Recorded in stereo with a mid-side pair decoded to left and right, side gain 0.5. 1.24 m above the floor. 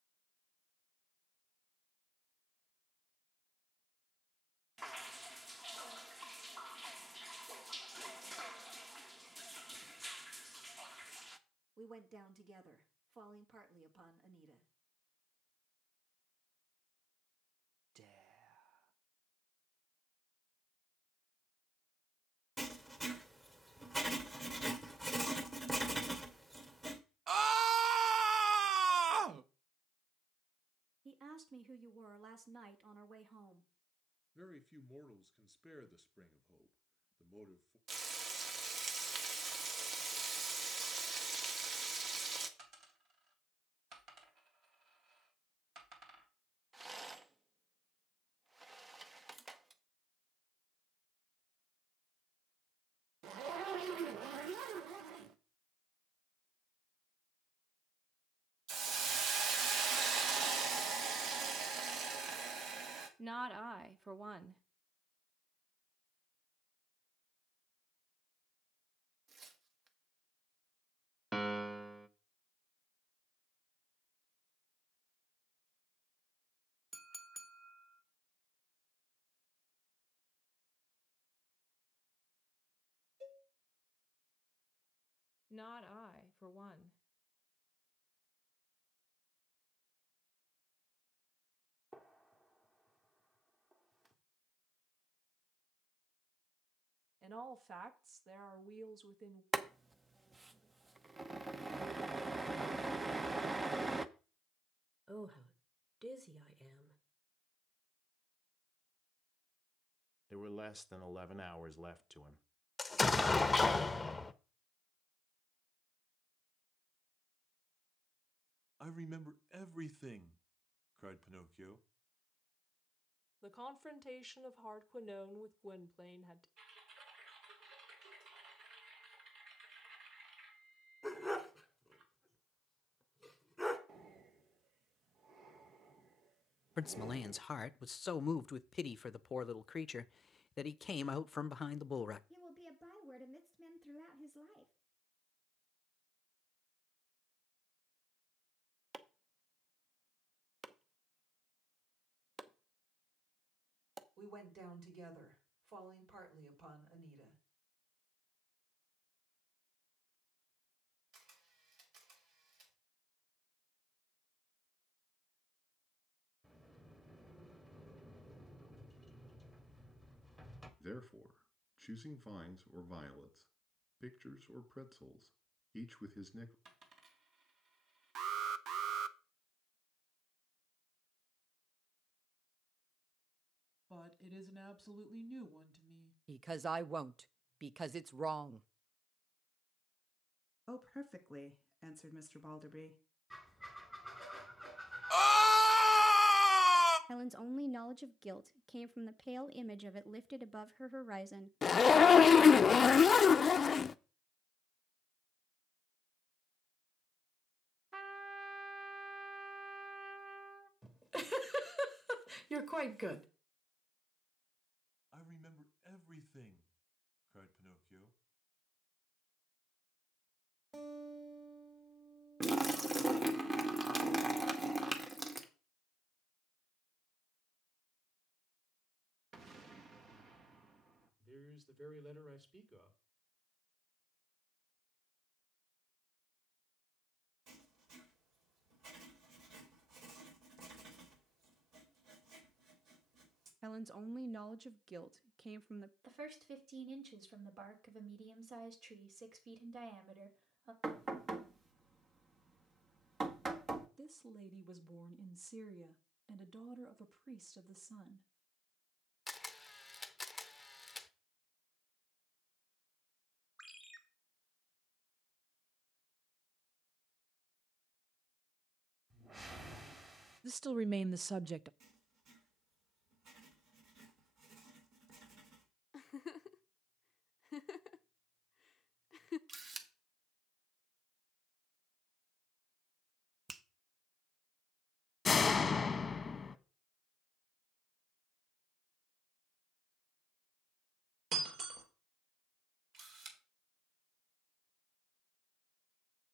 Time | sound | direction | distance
4.8 | dripping | 15° right | 1.1 m
11.8 | a woman speaking | 55° right | 2.5 m
17.9 | whispering | 65° right | 0.5 m
22.6 | writing | 20° right | 2 m
27.3 | a scream | 50° right | 0.8 m
31.1 | a woman speaking | 50° right | 2 m
34.4 | a man speaking | 5° right | 2.5 m
37.9 | frying | 45° right | 1.7 m
42.6 | a dropped coin | 60° right | 3.5 m
46.7 | a rattle | 25° right | 0.8 m
53.2 | a zipper | 70° right | 0.9 m
58.7 | a hiss | 70° right | 1.6 m
63.2 | a woman speaking | 25° right | 1.3 m
69.3 | tearing paper | 50° right | 1.6 m
71.3 | a piano | 10° right | 0.8 m
76.9 | a clink | 15° right | 1.4 m
83.2 | a cowbell | 65° right | 3.5 m
85.5 | a woman speaking | 15° left | 0.9 m
91.9 | a gunshot | 25° right | 1.9 m
97.2 | a woman speaking | 50° right | 1.7 m
99.5 | boiling | 25° right | 0.9 m
105.1 | a woman speaking | 20° right | 2 m
110.3 | a man speaking | 5° right | 1.0 m
112.8 | an explosion | 15° left | 0.9 m
118.8 | a man speaking | 15° right | 1.0 m
123.4 | a woman speaking | 5° right | 1.2 m
126.6 | typing on a keyboard | 65° right | 4 m
131.0 | a dog barking | straight ahead | 2 m
133.9 | breathing | 55° right | 1.2 m
136.8 | a man speaking | 35° left | 0.7 m
142.3 | a woman speaking | 5° right | 2.5 m
148.9 | chopping | 30° right | 0.9 m
154.2 | a woman speaking | 70° right | 4 m
161.1 | a camera shutter | 70° right | 4 m
166.4 | a sliding door | 15° right | 2 m
170.8 | a man speaking | 5° right | 2.5 m
176.7 | a dropped coin | 60° right | 3 m
178.2 | an alarm | 65° right | 0.7 m
183.9 | a woman speaking | 10° right | 2.5 m
186.3 | a woman speaking | 30° right | 0.6 m
190.7 | a woman speaking | straight ahead | 2 m
193.3 | a squeak | 10° right | 3 m
195.1 | a scream | straight ahead | 1.4 m
197.1 | a woman speaking | 15° right | 0.7 m
201.6 | a zipper | 35° left | 0.6 m
207.9 | a trumpet | 25° right | 1.4 m
210.8 | a giggle | 15° right | 1.8 m
215.1 | a man speaking | 10° right | 2.0 m
220.7 | a guitar | 25° right | 2.5 m
222.4 | a splash | 25° right | 2 m
229.3 | an explosion | 55° right | 2 m
231.2 | a man speaking | 25° right | 3 m
237.5 | writing | 70° right | 4 m
243.6 | a woman speaking | 35° right | 1.0 m
246.0 | a woman speaking | 60° right | 3 m
250.8 | knocking | 40° right | 1.7 m
254.0 | a woman speaking | 40° right | 1.8 m
259.3 | a camera shutter | 10° left | 0.9 m
263.6 | a ringtone | 10° right | 3 m
269.1 | a whoosh | 35° right | 3 m
270.4 | a woman speaking | 35° right | 0.5 m
271.8 | writing | 65° right | 4 m
275.9 | a giggle | 35° left | 0.6 m
279.5 | a camera shutter | 40° right | 1.8 m
283.5 | a finger snap | 30° right | 0.9 m
285.2 | a door slam | 30° left | 1.0 m
291.3 | breaking glass | 65° right | 4 m
292.9 | a camera shutter | 65° right | 4 m